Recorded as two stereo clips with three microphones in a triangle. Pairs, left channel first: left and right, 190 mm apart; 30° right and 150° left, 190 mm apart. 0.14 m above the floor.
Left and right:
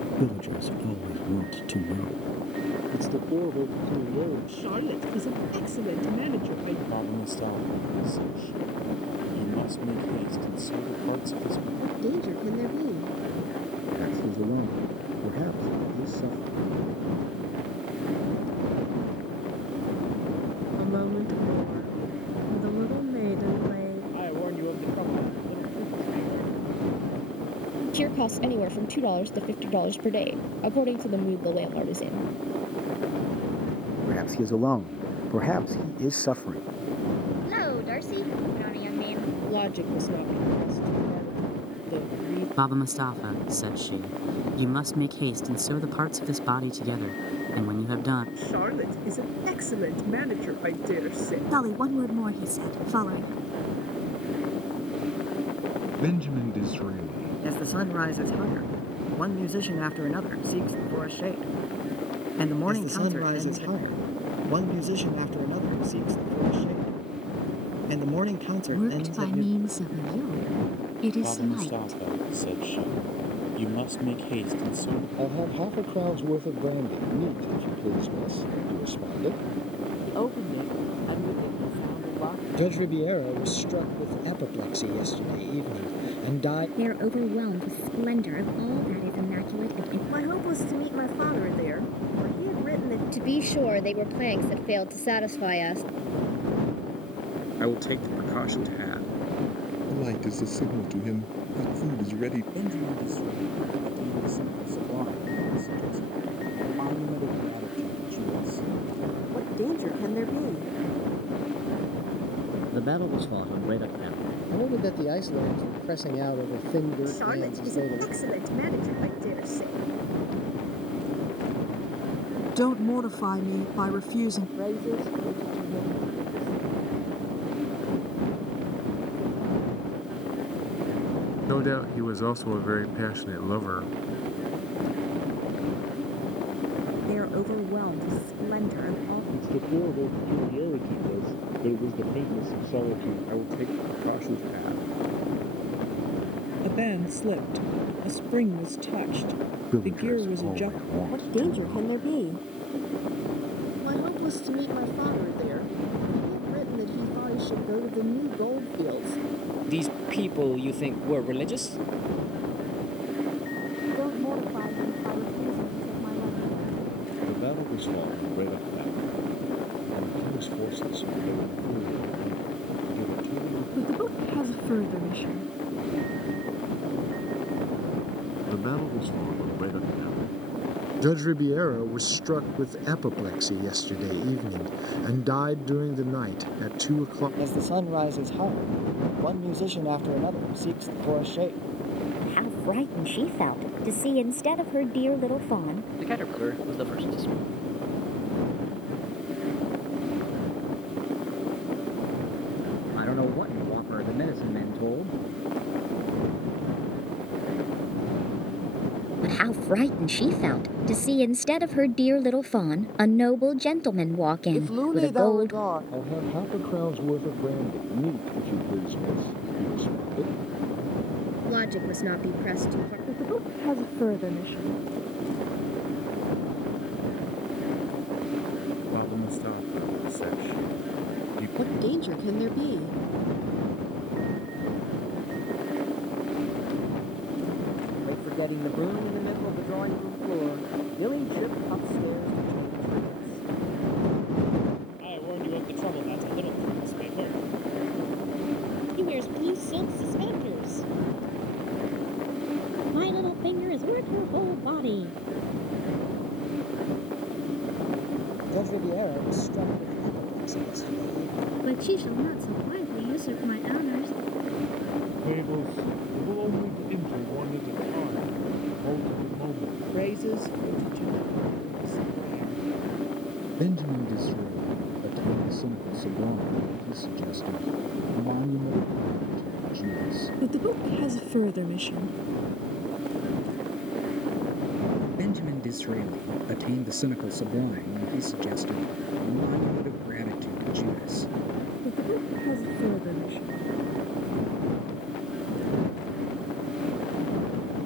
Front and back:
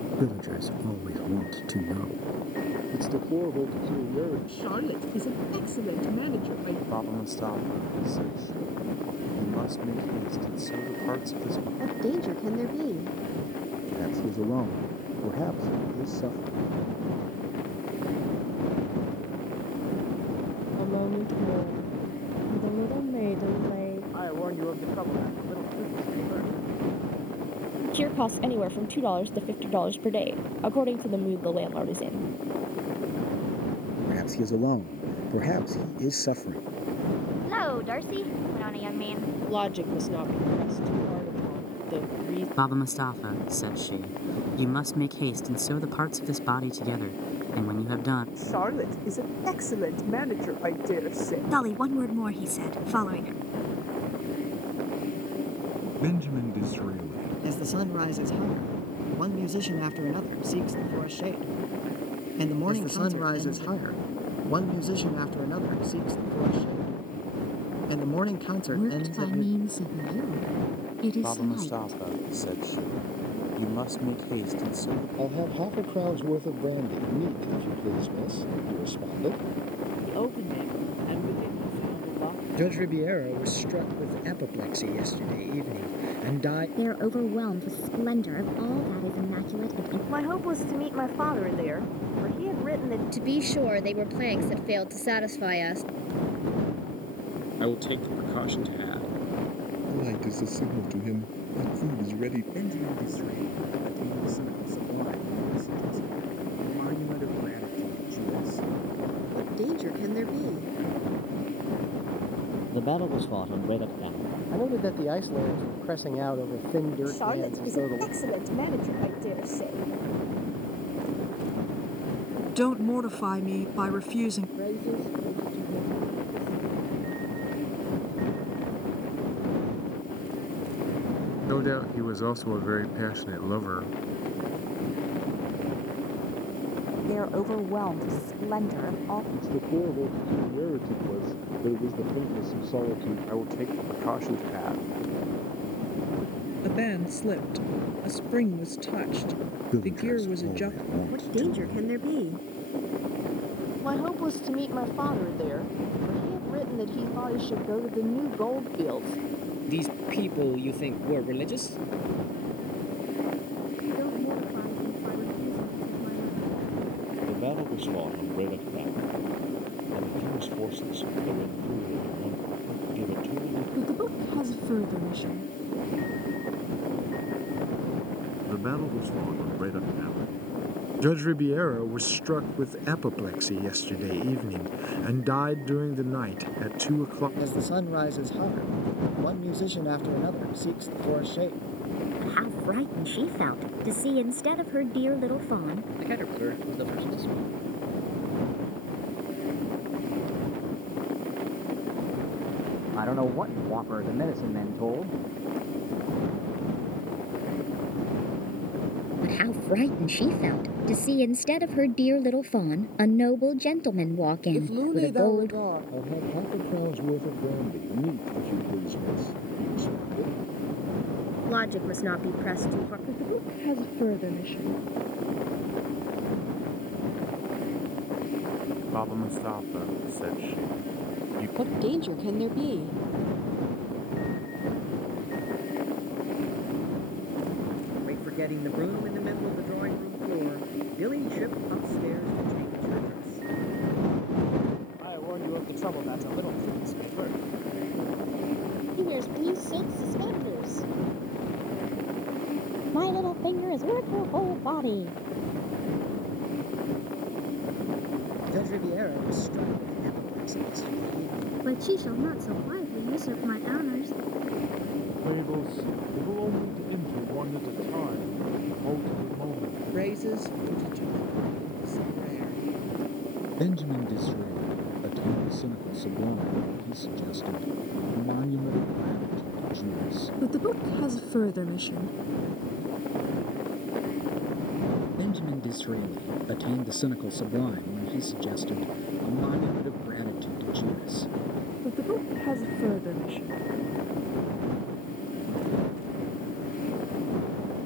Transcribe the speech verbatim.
Villagers always want to know. It's the horrible Blue Road. Charlotte is an excellent manager. The problem is time, said she. He must make haste and see the parts of his work. What danger can there be? Perhaps he's alone. Perhaps he's suffering. A moment more. The little maiden lay. I warn you of the trouble. Here costs anywhere from two dollars to fifty dollars per day, according to the mood the landlord is in. Perhaps he is alone. Perhaps he is suffering. Hello, Darcy. Put on a young man. Logic must not be pressed too hard upon the reason. Baba Mustafa, said she, you must make haste and sew the parts of this body together, and when you have done... Charlotte is an excellent manager, I dare say. Dolly, one word more, he said, following her. Benjamin Disraeli. As the sun rises higher, one musician after another seeks the forest shade. And the morning As the sun rises higher, one musician after another seeks the forest shade. And the morning concert Worked ends by means of a will. It is Baba Mustafa, said she. You must make haste and soon. I'll have half a crown's worth of brandy, neat, if you please, miss. You responded. He opened it, and within he found a lock. Judge Ribeiro was struck with apoplexy yesterday evening. And died. They are overwhelmed with splendor of all that is immaculate and... My hope was to meet my father there, for he had written that... To be sure, they were planks that failed to satisfy us. I will take the precaution to add. The light is a signal to him that food is ready. Benjamin Disraeli, at the innocent sublime, a monument of gratitude to us. What danger can there be? The battle was fought on Great Canal. I noted that the Icelanders were pressing out over thin dirt Charlotte is an excellent manager, I dare say. Don't mortify me by refusing. Razors, no doubt he was also a very passionate lover. They are overwhelmed with splendor of all. It's the horrible peculiarity was that it was the faintness of solitude. I will take the precaution to add. A band slipped. A spring was touched. The gear was ejected. What danger can there be? My hope was to meet my father there. He had written that he thought he should go to the new gold fields. These people, you think, were religious? Don't mortify them by refusing to take my life. The battle was fought in Great Canal. And the king's forces were inferior and gave a totally... But the book has a further mission. The battle was fought on Great Canal. Judge Ribeiro was struck with apoplexy yesterday evening and died during the night at two o'clock. As the sun rises higher, one musician after another seeks the forest shade. How frightened she felt to see, instead of her dear little fawn, the caterpillar was the first to speak. I don't know what whopper the medicine men told. But how frightened she felt to see, instead of her dear little fawn, a noble gentleman walk in with a gold... I'll have half a crown's worth of brandy, neat, if you please, miss. He responded. Logic must not be pressed too far. But the book has a further mission. Baba Mustafa, said she. What danger can there be? Forgetting the broom in the middle of the drawing room floor, Billy tripped upstairs to change her dress. I warned you of the trouble that the little things may work. He wears blue silk suspenders. My little finger is worth her whole body. Judge Ribeiro was struck with apoplexy yesterday. But she shall not so lightly usurp my honors. Fables, it will only enter one at a time. Ultimate moment. Phrases, Benjamin Disraeli, attained the cynical sublime, he suggested, a monument of gratitude to Jews. But the book has a further mission. Benjamin Disraeli attained the cynical sublime, he suggested, a monument of gratitude to Jews. But the book has a further mission.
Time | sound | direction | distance
0.2 | a man speaking | 95° left | ?
2.9 | a man speaking | 145° right | ?
4.5 | a woman speaking | 70° right | ?
6.9 | a man speaking | 40° left | ?
11.8 | a woman speaking | 120° right | ?
13.9 | a man speaking | 100° right | ?
20.8 | a woman speaking | 80° right | ?
24.1 | a man speaking | 40° left | ?
27.9 | a woman speaking | 50° left | ?
34.1 | a man speaking | 5° left | ?
37.5 | a woman speaking | 50° left | ?
39.5 | a woman speaking | 60° left | ?
42.6 | a man speaking | 65° right | ?
48.4 | a woman speaking | 105° right | ?
51.5 | a woman speaking | 125° right | ?
56.0 | a man speaking | 160° right | ?
57.4 | a man speaking | 165° left | ?
62.7 | a man speaking | 75° right | ?
68.7 | a woman speaking | 5° right | ?
71.2 | a man speaking | 40° left | ?
75.2 | a man speaking | 150° right | ?
80.1 | a woman speaking | 25° left | ?
82.6 | a man speaking | 140° left | ?
86.8 | a woman speaking | 95° right | ?
90.1 | a woman speaking | 65° left | ?
93.1 | a woman speaking | 130° left | ?
97.6 | a man speaking | 25° left | ?
99.9 | a man speaking | straight behind | ?
102.5 | a man speaking | 30° right | ?
109.3 | a woman speaking | 170° left | ?
112.7 | a man speaking | 85° right | ?
114.5 | a man speaking | 50° left | ?
117.1 | a woman speaking | 90° right | ?
122.6 | a woman speaking | 60° left | ?
124.6 | a woman speaking | straight ahead | ?
131.5 | a man speaking | 25° left | ?
137.1 | a woman speaking | 105° right | ?
139.3 | a man speaking | 40° left | ?
143.3 | a man speaking | 120° right | ?
146.6 | a woman speaking | 45° right | ?
149.7 | a man speaking | 5° right | ?
151.1 | a woman speaking | 155° left | ?
153.8 | a woman speaking | 115° right | ?
159.7 | a man speaking | straight ahead | ?
163.9 | a woman speaking | 15° right | ?
167.2 | a man speaking | 100° left | ?
173.8 | a woman speaking | 160° left | ?
178.5 | a man speaking | 95° left | ?
181.0 | a man speaking | 140° right | ?
187.4 | a man speaking | 35° right | ?
192.2 | a woman speaking | 140° left | ?
196.0 | a man speaking | straight behind | ?
202.9 | a man speaking | 75° left | ?
209.2 | a woman speaking | straight ahead | ?
214.5 | a woman speaking | 175° right | ?
215.9 | a man speaking | 5° left | ?
221.5 | a woman speaking | 105° right | ?
223.1 | a woman speaking | 10° left | ?
228.9 | a man speaking | 70° left | ?
231.6 | a woman speaking | 90° left | ?
238.1 | a man speaking | 155° left | ?
245.0 | a man speaking | 40° left | ?
249.0 | a woman speaking | 140° right | ?
252.9 | a woman speaking | 100° right | ?
258.5 | a man speaking | 145° left | ?
261.6 | a woman speaking | 90° left | ?
265.2 | a man speaking | 145° right | ?
269.9 | a woman speaking | 130° left | ?
273.6 | a man speaking | 50° right | ?
280.4 | a woman speaking | 80° right | ?
285.2 | a man speaking | 90° right | ?
291.8 | a woman speaking | 65° left | ?